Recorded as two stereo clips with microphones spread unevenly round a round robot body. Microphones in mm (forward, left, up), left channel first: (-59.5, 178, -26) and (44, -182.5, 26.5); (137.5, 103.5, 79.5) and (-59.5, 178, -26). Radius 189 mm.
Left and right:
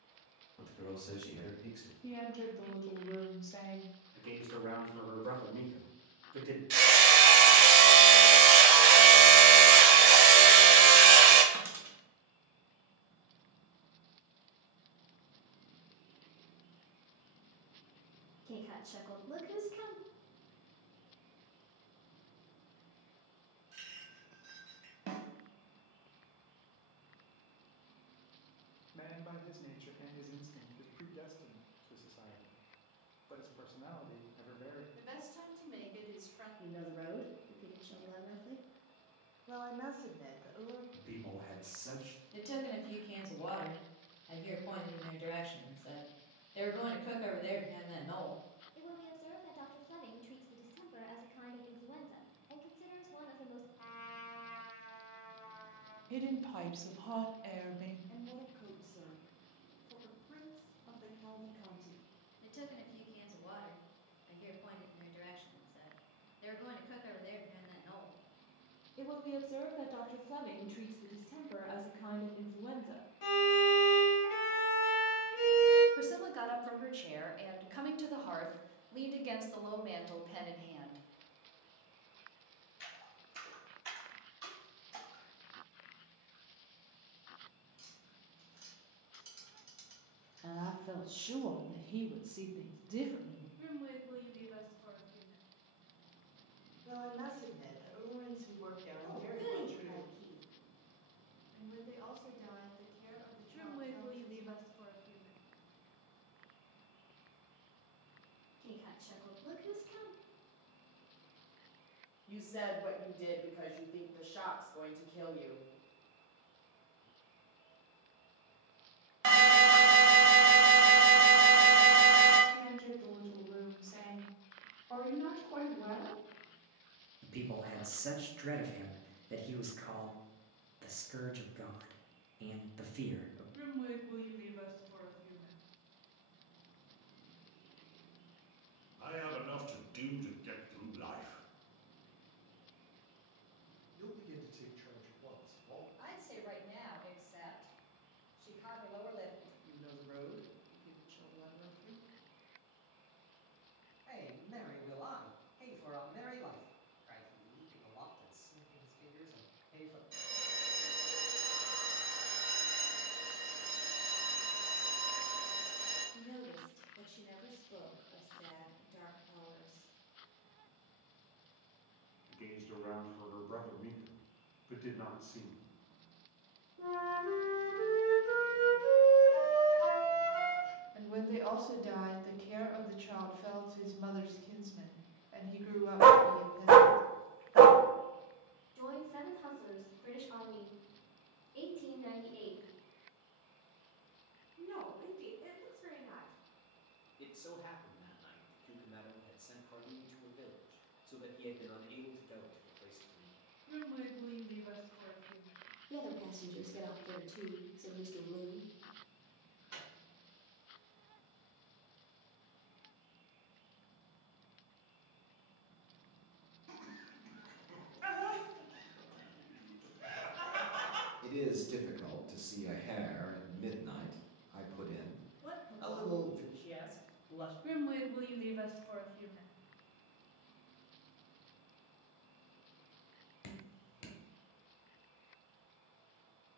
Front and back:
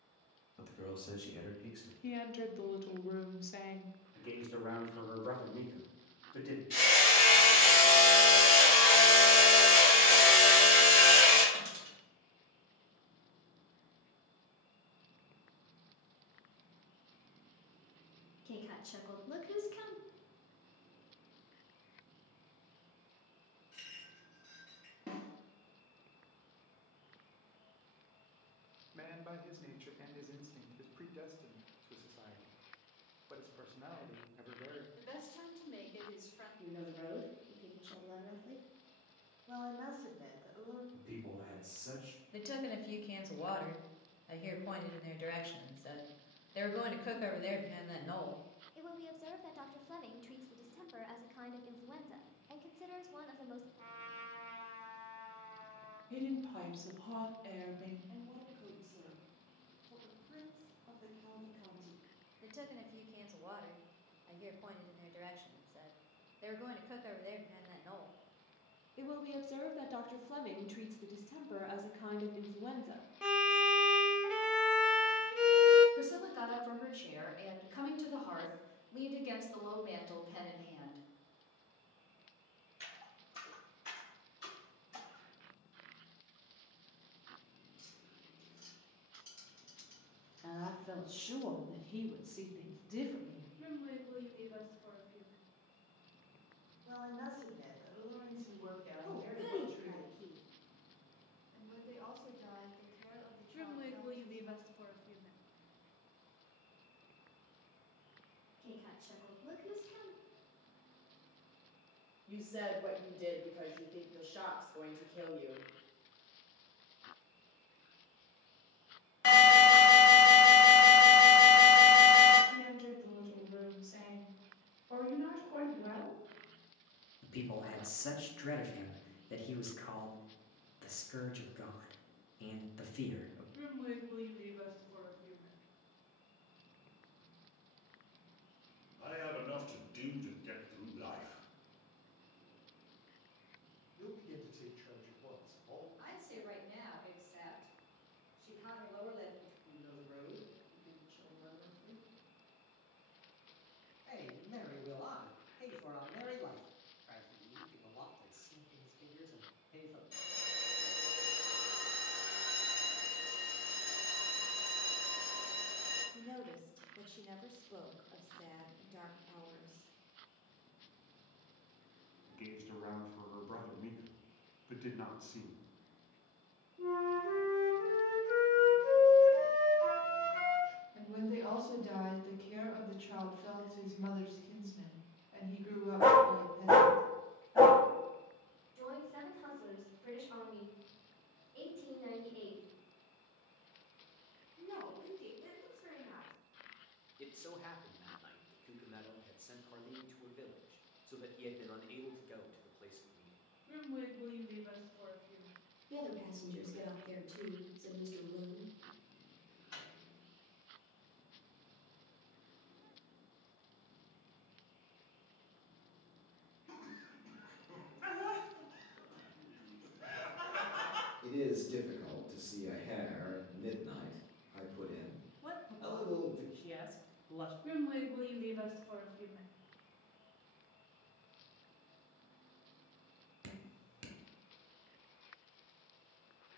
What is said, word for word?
But the girl says she entered Kingston. He entered the little room saying, "I gazed around for her brother Rico, but didn't." K-Cut chuckled. Look who's come. Man by his nature and his instinct is predestined to society, but his personality never varied. The best time to make it is from... You know the road where people shovel in roughly? Well, I must admit, the Ur... The people had such... It took in a few cans of water. I hear pointed in their direction, said they were going to cook over there behind that knoll. It will be observed that Doctor Fleming treats the distemper as a kind of influenza, and considers one of the most... hidden pipes of hot air being... And what a coat, sir, for a prince of the Cavalcanti. It took in a few cans of water. I hear pointed in their direction, said they were going to cook over there behind that knoll. It will be observed that Doctor Fleming treats the distemper as a kind of influenza. Priscilla got up from her chair and, coming to the hearth, leaned against the low mantel, pen in hand. I felt sure that he would see things differently. Grimwade, will you leave us for a few minutes? Well, I must admit, the Ullerans who work there are oh, very well treated. Key. And would they also die at the care of the child? Grimwade, will you leave us for a few minutes? K-Cut chuckled. Look who's come. You said what you did because you think the shock's going to kill you. He entered the little room saying, "Are you not quite well?" The people had such dread of him that he was called the Scourge of God and the Fear of... Grimwade, will you leave us for a few minutes? I have enough to do to get through life. You'll begin to take charge at once. All... I'd say right now, except she caught her lower lip. You know the road where people shovel in roughly? Hey, marry will I. Pay for our married life, cried he, leaping aloft and snapping his fingers, and pay for... He noticed that she never spoke of sad, dark hours. I gazed around for her brother Rico, but did not see him. And when they also died, the care of the child fell to his mother's kinsmen, and he grew up to be a peasant. Joined seventh Hussars, British Army, eighteen ninety-eight. No, indeed, it looks very nice. It so happened that night that Cucumetto had sent Carlini to a village, so that he had been unable to go to the place of meeting. Grimwade, will you leave us for a few minutes? The other passengers get off there too, said Mister Bloom. It is difficult to see a hare at midnight, I put in. What, Papa? A little, she asked, blush. Grimwade, will you leave us for a few minutes?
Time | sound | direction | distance
0.6 | a man speaking | 60° left | 1.1 m
2.0 | a woman speaking | 45° left | 0.6 m
4.1 | a man speaking | 60° right | 1.5 m
6.7 | hammering | 60° right | 0.7 m
11.5 | a dropped coin | 160° right | 0.5 m
18.4 | a woman speaking | 15° left | 0.6 m
23.7 | a clink | 100° right | 2 m
25.1 | a snare drum | 90° right | 0.7 m
28.9 | a man speaking | 160° left | 0.6 m
35.0 | a woman speaking | 10° right | 1.4 m
36.6 | a woman speaking | 155° right | 0.5 m
39.5 | a woman speaking | 165° right | 0.6 m
40.9 | a man speaking | 135° right | 1.0 m
42.3 | a woman speaking | 45° left | 0.9 m
48.8 | a woman speaking | 140° left | 0.5 m
53.8 | a trumpet | 135° left | 0.9 m
56.1 | a woman speaking | 90° right | 0.7 m
58.1 | a woman speaking | 175° right | 0.6 m
62.4 | a woman speaking | 130° left | 0.7 m
69.0 | a woman speaking | 70° left | 0.5 m
73.2 | a violin | 85° left | 0.6 m
76.0 | a woman speaking | 45° right | 1.0 m
82.8 | footsteps | 50° left | 0.7 m
87.8 | tapping | 140° right | 1.4 m
90.4 | a woman speaking | 155° right | 0.5 m
93.6 | a woman speaking | 115° right | 0.9 m
96.8 | a woman speaking | 145° right | 1.9 m
99.0 | a woman speaking | 170° left | 1.3 m
101.5 | a woman speaking | 40° right | 1.1 m
103.5 | a woman speaking | 40° left | 0.5 m
108.6 | a woman speaking | 120° right | 1.1 m
112.3 | a woman speaking | 175° left | 1.2 m
119.2 | an alarm | 45° right | 1.0 m
122.5 | a woman speaking | 170° right | 1.6 m
127.2 | a man speaking | 20° right | 0.7 m
133.5 | a woman speaking | 90° right | 1.8 m
139.0 | a man speaking | 75° right | 0.9 m
144.0 | a man speaking | 55° right | 0.8 m
146.0 | a woman speaking | 155° right | 1.8 m
149.7 | a woman speaking | 90° right | 0.9 m
154.1 | a man speaking | 15° left | 1.8 m
160.1 | a bell | 20° right | 1.1 m
166.1 | a woman speaking | 115° left | 0.5 m
172.3 | a man speaking | 55° left | 1.1 m
176.8 | a flute | 115° right | 1.8 m
180.9 | a woman speaking | 90° right | 1.2 m
186.0 | a dog barking | 65° right | 0.5 m
188.8 | a woman speaking | 155° right | 2 m
194.6 | a woman speaking | 130° right | 1.2 m
197.2 | a man speaking | 140° left | 0.6 m
203.7 | a woman speaking | 110° right | 2.0 m
205.9 | a woman speaking | 155° right | 1.1 m
209.7 | a microwave | 30° right | 1.7 m
216.7 | laughter | 65° right | 1.2 m
221.2 | a man speaking | 110° right | 1.0 m
225.4 | a woman speaking | 70° left | 1.0 m
227.6 | a woman speaking | 140° right | 0.9 m
233.4 | dripping | 145° left | 0.7 m